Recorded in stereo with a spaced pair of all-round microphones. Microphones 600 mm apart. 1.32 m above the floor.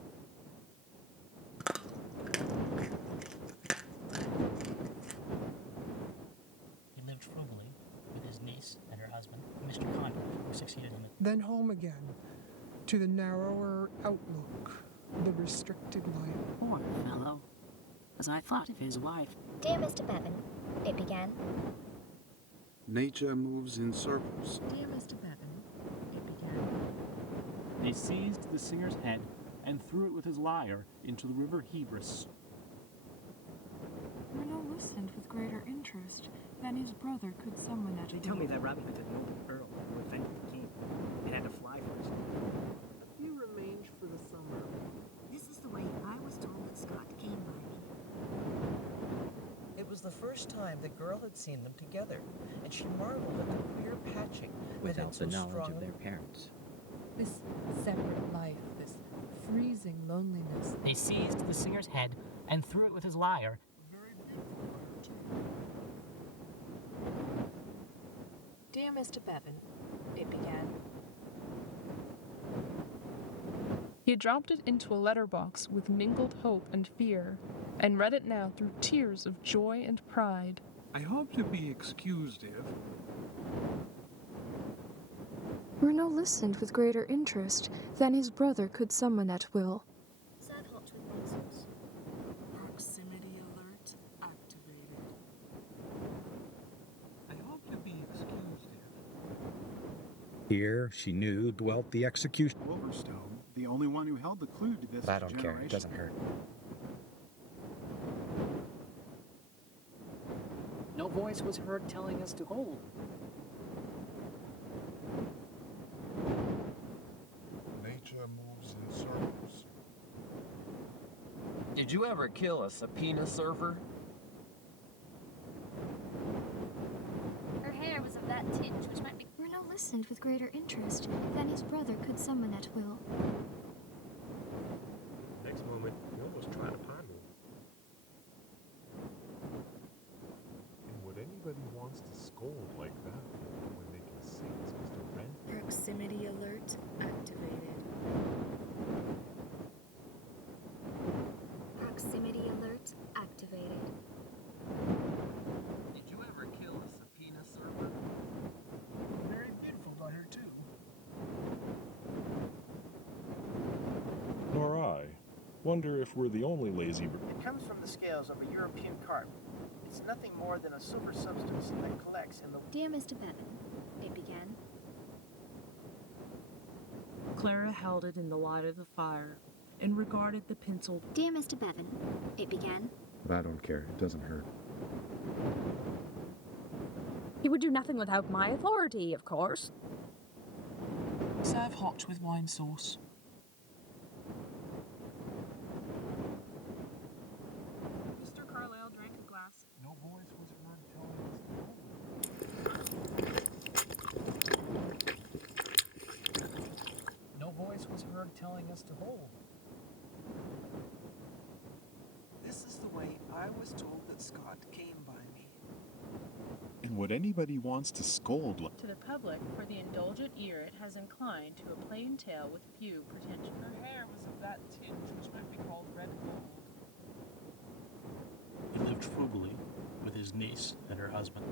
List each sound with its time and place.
1.6 s chewing: centre (ahead or behind)
7.0 s a man speaking: 40° left (ahead or behind)
11.2 s a woman speaking: 70° right (ahead or behind)
16.6 s a woman speaking: 30° left (ahead or behind)
19.6 s a woman speaking: 70° left (ahead or behind)
22.9 s a man speaking: 20° right (ahead or behind)
24.7 s a woman speaking: 45° left (ahead or behind)
27.8 s a man speaking: 35° right (ahead or behind)
34.3 s a woman speaking: 5° left (ahead or behind)
38.1 s a man speaking: 25° left (ahead or behind)
43.0 s a woman speaking: 25° right (ahead or behind)
45.3 s a woman speaking: 25° left (ahead or behind)
49.8 s a woman speaking: 80° left
54.8 s a man speaking: 15° right (ahead or behind)
57.2 s a woman speaking: 60° right (ahead or behind)
60.9 s a man speaking: 45° left (ahead or behind)
63.8 s a man speaking: 65° left (ahead or behind)
68.7 s a woman speaking: 80° left
74.1 s a woman speaking: 55° left (ahead or behind)
80.9 s a man speaking: 25° right (ahead or behind)
85.8 s a woman speaking: 5° right (ahead or behind)
90.4 s a woman speaking: 85° left
92.5 s a woman speaking: 25° left (ahead or behind)
97.3 s a man speaking: 40° left (ahead or behind)
100.5 s a man speaking: 20° left (ahead or behind)
102.6 s a man speaking: 30° right (ahead or behind)
105.0 s a man speaking: 75° right (ahead or behind)
110.9 s a man speaking: centre (ahead or behind)
117.7 s a man speaking: 55° left (ahead or behind)
121.8 s a woman speaking: 65° left (ahead or behind)
127.6 s a woman speaking: 40° right (ahead or behind)
129.4 s a woman speaking: 35° left (ahead or behind)
135.3 s a man speaking: 25° left (ahead or behind)
140.9 s a man speaking: centre (ahead or behind)
145.5 s a woman speaking: 10° left (ahead or behind)
151.8 s a woman speaking: 70° left (ahead or behind)
155.9 s a woman speaking: 50° left (ahead or behind)
159.2 s a man speaking: 80° left
164.5 s a man speaking: 15° left (ahead or behind)
167.3 s a man speaking: 55° left (ahead or behind)
172.7 s a woman speaking: 20° right (ahead or behind)
177.4 s a woman speaking: 25° right (ahead or behind)
181.2 s a woman speaking: 25° left (ahead or behind)
183.2 s a man speaking: 20° left (ahead or behind)
187.4 s a woman speaking: 10° left (ahead or behind)
191.4 s a woman speaking: 40° left (ahead or behind)
198.2 s a woman speaking: 60° left (ahead or behind)
199.8 s a man speaking: 45° left (ahead or behind)
202.2 s chewing: 20° left (ahead or behind)
207.3 s a man speaking: 65° left (ahead or behind)
212.4 s a woman speaking: 45° left (ahead or behind)
216.8 s a man speaking: 10° left (ahead or behind)
218.8 s a woman speaking: 50° left (ahead or behind)
223.6 s a woman speaking: 50° left (ahead or behind)
228.7 s a man speaking: 45° left (ahead or behind)